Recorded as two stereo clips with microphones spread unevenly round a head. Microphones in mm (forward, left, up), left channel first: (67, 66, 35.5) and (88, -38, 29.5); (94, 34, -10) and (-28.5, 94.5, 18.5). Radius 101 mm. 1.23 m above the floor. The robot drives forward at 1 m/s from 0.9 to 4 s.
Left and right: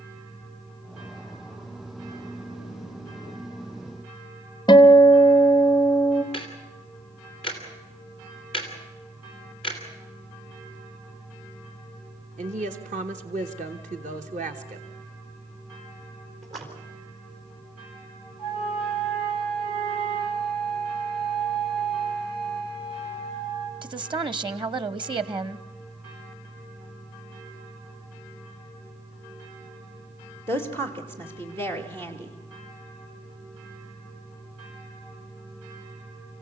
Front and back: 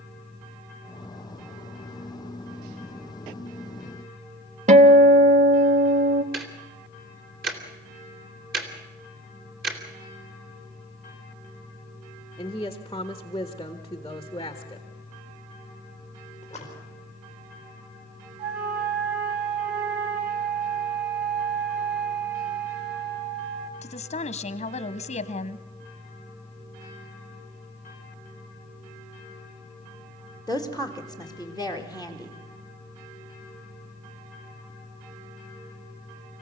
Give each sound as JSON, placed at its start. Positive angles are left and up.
{"t": 4.7, "sound": "a guitar", "azimuth_deg": 170, "distance_m": 0.8}
{"t": 6.3, "sound": "ticking", "azimuth_deg": -170, "distance_m": 2.5}
{"t": 12.4, "sound": "a woman speaking", "azimuth_deg": -100, "distance_m": 1.1}
{"t": 16.4, "sound": "a splash", "azimuth_deg": -100, "distance_m": 3.5}
{"t": 18.4, "sound": "a flute", "azimuth_deg": -170, "distance_m": 5.0}
{"t": 23.8, "sound": "a woman speaking", "azimuth_deg": -50, "distance_m": 1.0}
{"t": 30.5, "sound": "a woman speaking", "azimuth_deg": -130, "distance_m": 3.0}